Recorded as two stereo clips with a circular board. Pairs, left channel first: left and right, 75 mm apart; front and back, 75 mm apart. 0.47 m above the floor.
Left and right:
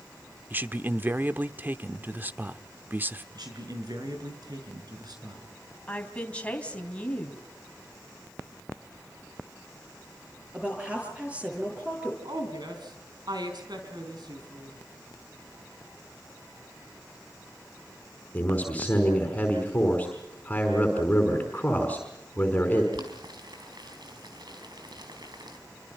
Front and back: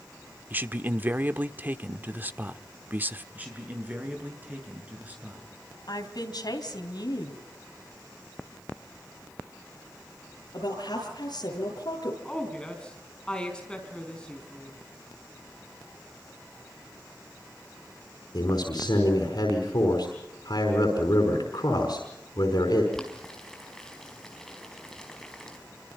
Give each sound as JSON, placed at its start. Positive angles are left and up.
{"t": 0.5, "sound": "a man speaking", "azimuth_deg": -135, "distance_m": 0.9}
{"t": 3.3, "sound": "a man speaking", "azimuth_deg": -110, "distance_m": 6.0}
{"t": 5.9, "sound": "a woman speaking", "azimuth_deg": 20, "distance_m": 3.5}
{"t": 10.5, "sound": "a woman speaking", "azimuth_deg": -15, "distance_m": 8.0}
{"t": 12.2, "sound": "a woman speaking", "azimuth_deg": -75, "distance_m": 5.0}
{"t": 18.3, "sound": "a man speaking", "azimuth_deg": 20, "distance_m": 5.0}
{"t": 22.9, "sound": "boiling", "azimuth_deg": -80, "distance_m": 4.5}